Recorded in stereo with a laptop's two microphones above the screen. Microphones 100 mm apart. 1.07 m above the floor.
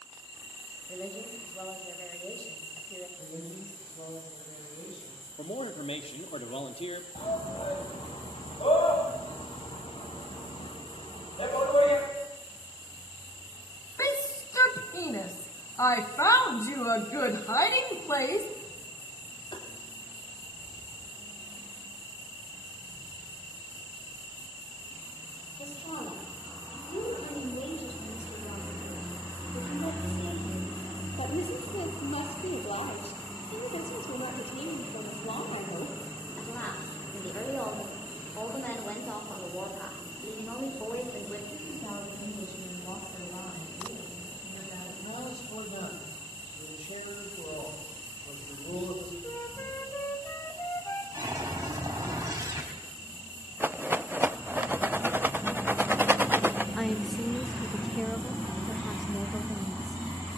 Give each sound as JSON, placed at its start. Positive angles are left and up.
{"t": 0.9, "sound": "a woman speaking", "side_deg": 15, "distance_m": 5.5}
{"t": 3.2, "sound": "a woman speaking", "side_deg": 85, "distance_m": 7.0}
{"t": 5.4, "sound": "a man speaking", "side_deg": 75, "distance_m": 2.0}
{"t": 7.2, "sound": "a shout", "side_deg": 75, "distance_m": 7.0}
{"t": 14.0, "sound": "a shout", "side_deg": 30, "distance_m": 1.2}
{"t": 19.5, "sound": "tapping", "side_deg": 45, "distance_m": 3.5}
{"t": 25.6, "sound": "a woman speaking", "side_deg": 85, "distance_m": 5.0}
{"t": 31.2, "sound": "a woman speaking", "side_deg": 80, "distance_m": 3.0}
{"t": 36.4, "sound": "a woman speaking", "side_deg": 15, "distance_m": 4.5}
{"t": 41.5, "sound": "a woman speaking", "side_deg": 35, "distance_m": 7.5}
{"t": 44.9, "sound": "a man speaking", "side_deg": 75, "distance_m": 5.0}
{"t": 49.2, "sound": "a flute", "side_deg": 25, "distance_m": 1.3}
{"t": 51.1, "sound": "a whoosh", "side_deg": -35, "distance_m": 5.0}
{"t": 53.6, "sound": "a rattle", "side_deg": -20, "distance_m": 0.6}
{"t": 56.8, "sound": "a woman speaking", "side_deg": 5, "distance_m": 1.2}